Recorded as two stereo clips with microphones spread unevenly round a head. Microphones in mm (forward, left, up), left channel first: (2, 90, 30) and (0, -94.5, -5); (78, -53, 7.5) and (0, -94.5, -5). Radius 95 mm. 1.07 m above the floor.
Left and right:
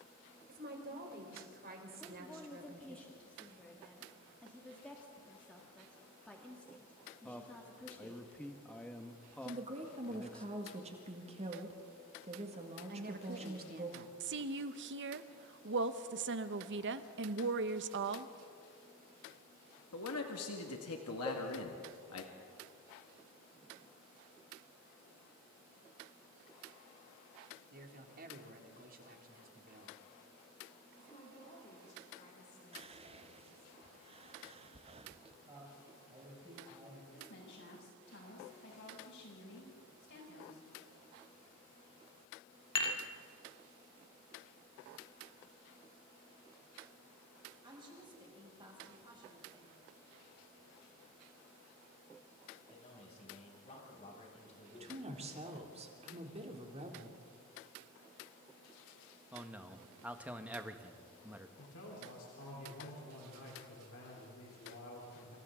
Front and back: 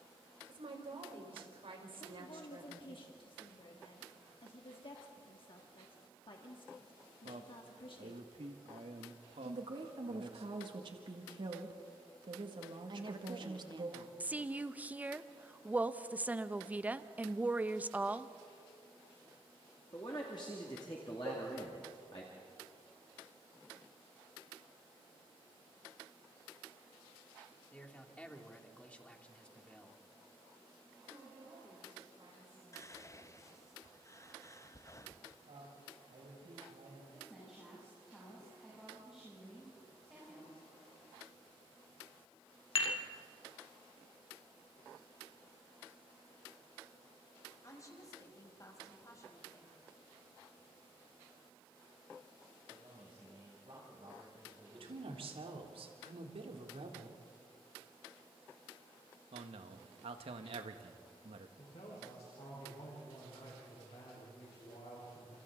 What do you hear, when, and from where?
0.5 s a woman speaking: 135° right, 4 m
2.0 s a woman speaking: 5° left, 2 m
7.2 s a man speaking: 175° left, 1.3 m
9.4 s a woman speaking: 140° right, 1.8 m
12.9 s a woman speaking: 125° right, 1.9 m
14.2 s a woman speaking: 80° right, 1.0 m
19.9 s a man speaking: 95° left, 1.8 m
21.2 s a cowbell: 165° left, 5 m
27.7 s a man speaking: 50° right, 2.5 m
31.0 s a woman speaking: 145° left, 5.5 m
32.7 s whispering: 30° right, 0.9 m
35.5 s a man speaking: 160° right, 6.5 m
37.1 s a woman speaking: 120° left, 7 m
42.8 s dishes clattering: 30° left, 1.7 m
47.6 s a woman speaking: 25° right, 6.5 m
52.7 s a man speaking: 145° left, 5.5 m
54.7 s a woman speaking: 150° right, 2.5 m
59.3 s a man speaking: 170° right, 1.2 m
61.6 s a man speaking: 75° left, 4 m